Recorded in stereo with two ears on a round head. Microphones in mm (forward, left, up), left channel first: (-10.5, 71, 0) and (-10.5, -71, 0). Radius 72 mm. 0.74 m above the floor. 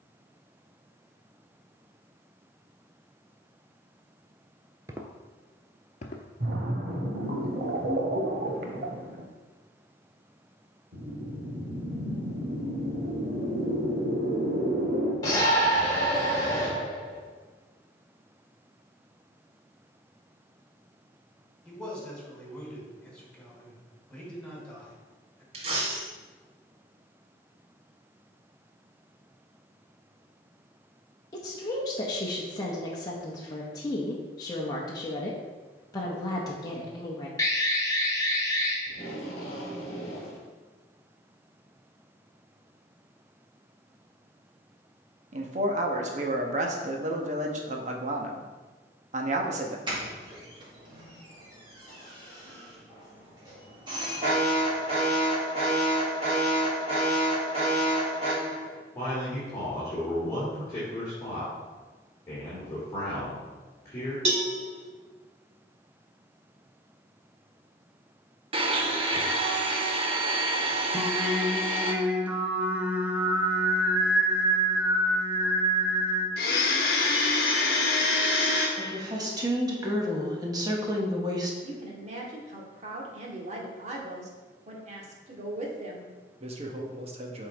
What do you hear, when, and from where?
4.9 s footsteps: 20° right (ahead or behind), 0.7 m; by 6.2 s 50° left (ahead or behind), 1.0 m
6.4 s a splash: 60° right (ahead or behind), 1.1 m
10.9 s a whoosh: 60° right (ahead or behind), 2.5 m
15.2 s a shout: 20° left (ahead or behind), 3 m
21.6 s a man speaking: 5° left (ahead or behind), 2.5 m
25.5 s a dropped coin: 40° right (ahead or behind), 1.7 m
31.3 s a woman speaking: 25° left (ahead or behind), 0.9 m
37.4 s an alarm: 20° left (ahead or behind), 1.0 m
38.9 s tape being pulled: 40° left (ahead or behind), 2 m
45.3 s a man speaking: 45° right (ahead or behind), 0.9 m
49.9 s a doorbell: 30° right (ahead or behind), 2 m
54.2 s an alarm: 40° right (ahead or behind), 2.5 m
59.0 s a man speaking: 20° left (ahead or behind), 2 m
64.2 s a cowbell: 45° right (ahead or behind), 2 m
68.5 s a blender: 35° right (ahead or behind), 0.8 m
70.9 s singing: 10° right (ahead or behind), 0.6 m
76.4 s a blender: 60° left (ahead or behind), 1.1 m
78.8 s a woman speaking: 25° right (ahead or behind), 1.1 m
81.6 s a woman speaking: 45° right (ahead or behind), 1.5 m
86.4 s a man speaking: 40° right (ahead or behind), 0.9 m